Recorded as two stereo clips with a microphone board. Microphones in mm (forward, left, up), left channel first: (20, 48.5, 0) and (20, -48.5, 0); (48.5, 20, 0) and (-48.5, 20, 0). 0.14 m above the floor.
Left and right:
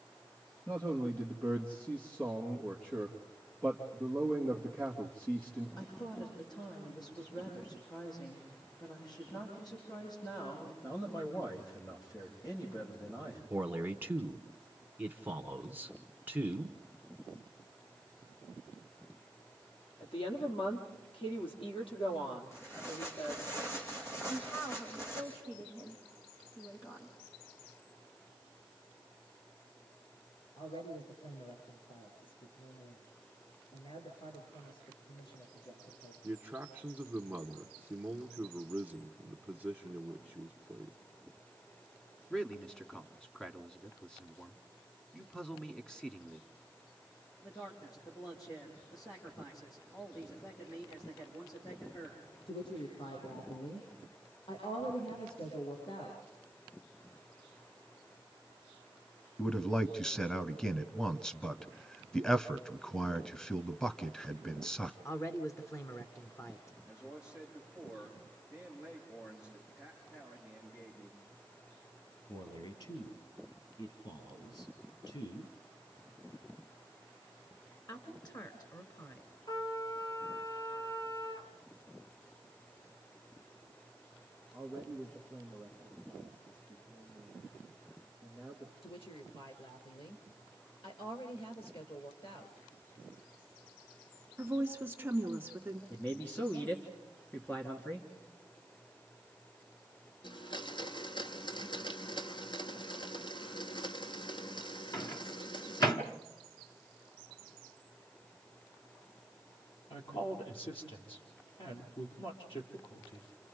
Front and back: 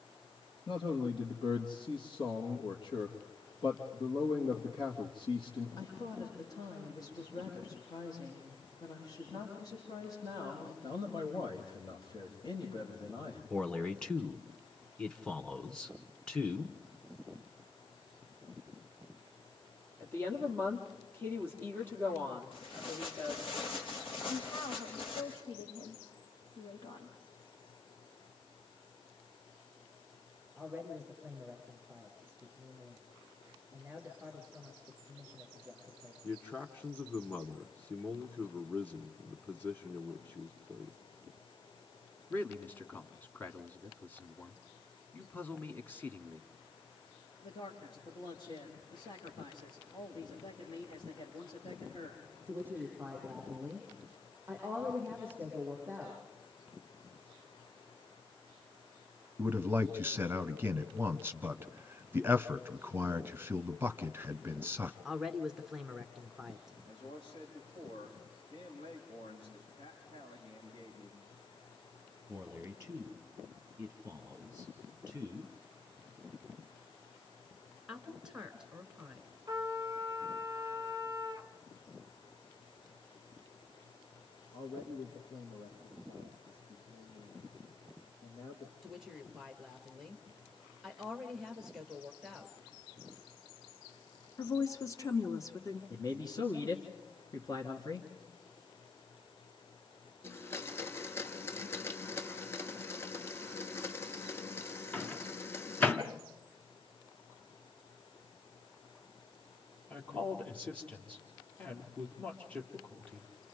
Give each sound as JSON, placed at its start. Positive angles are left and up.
{"t": 0.7, "sound": "a man speaking", "azimuth_deg": 15, "distance_m": 3.0}
{"t": 5.8, "sound": "a woman speaking", "azimuth_deg": 50, "distance_m": 8.5}
{"t": 10.8, "sound": "a man speaking", "azimuth_deg": 40, "distance_m": 6.5}
{"t": 13.5, "sound": "a man speaking", "azimuth_deg": -65, "distance_m": 1.1}
{"t": 20.0, "sound": "a woman speaking", "azimuth_deg": 65, "distance_m": 4.5}
{"t": 22.5, "sound": "tearing paper", "azimuth_deg": 30, "distance_m": 6.0}
{"t": 24.3, "sound": "a woman speaking", "azimuth_deg": 40, "distance_m": 8.5}
{"t": 30.6, "sound": "a man speaking", "azimuth_deg": 110, "distance_m": 7.5}
{"t": 36.2, "sound": "a man speaking", "azimuth_deg": -40, "distance_m": 1.3}
{"t": 42.3, "sound": "a man speaking", "azimuth_deg": 20, "distance_m": 1.1}
{"t": 47.4, "sound": "a man speaking", "azimuth_deg": 40, "distance_m": 8.0}
{"t": 52.5, "sound": "a woman speaking", "azimuth_deg": 110, "distance_m": 8.5}
{"t": 59.4, "sound": "a man speaking", "azimuth_deg": 165, "distance_m": 1.1}
{"t": 65.0, "sound": "a man speaking", "azimuth_deg": 95, "distance_m": 1.3}
{"t": 66.8, "sound": "a man speaking", "azimuth_deg": 30, "distance_m": 8.0}
{"t": 72.3, "sound": "a man speaking", "azimuth_deg": 110, "distance_m": 3.0}
{"t": 77.9, "sound": "a woman speaking", "azimuth_deg": 100, "distance_m": 2.0}
{"t": 79.5, "sound": "a trumpet", "azimuth_deg": 125, "distance_m": 1.7}
{"t": 84.5, "sound": "a man speaking", "azimuth_deg": 30, "distance_m": 4.0}
{"t": 88.8, "sound": "a woman speaking", "azimuth_deg": 95, "distance_m": 3.0}
{"t": 94.4, "sound": "a woman speaking", "azimuth_deg": -30, "distance_m": 1.7}
{"t": 95.9, "sound": "a man speaking", "azimuth_deg": 25, "distance_m": 2.5}
{"t": 100.2, "sound": "a blender", "azimuth_deg": 60, "distance_m": 1.2}
{"t": 104.9, "sound": "a microwave", "azimuth_deg": 70, "distance_m": 1.6}
{"t": 109.9, "sound": "a woman speaking", "azimuth_deg": 75, "distance_m": 4.0}